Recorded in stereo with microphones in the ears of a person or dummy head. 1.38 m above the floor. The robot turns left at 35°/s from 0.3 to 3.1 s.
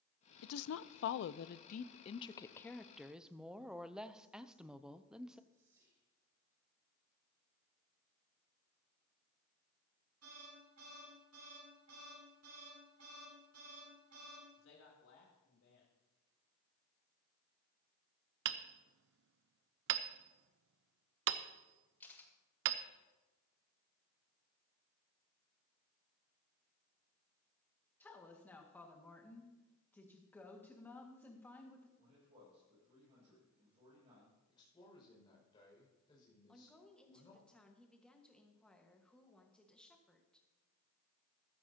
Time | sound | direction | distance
0.4 | a woman speaking | 95° left | 0.5 m
5.5 | whispering | 10° right (ahead or behind) | 2.5 m
10.2 | an alarm | 80° right | 7 m
14.6 | a man speaking | 70° left (ahead or behind) | 2.5 m
18.4 | hammering | 70° right (ahead or behind) | 0.6 m
22.0 | a camera shutter | 20° left (ahead or behind) | 1.7 m
28.0 | a woman speaking | 5° left (ahead or behind) | 1.8 m
32.0 | a man speaking | 30° right (ahead or behind) | 6.5 m
34.5 | a man speaking | 30° left (ahead or behind) | 5.5 m
36.5 | a woman speaking | centre (ahead or behind) | 1.5 m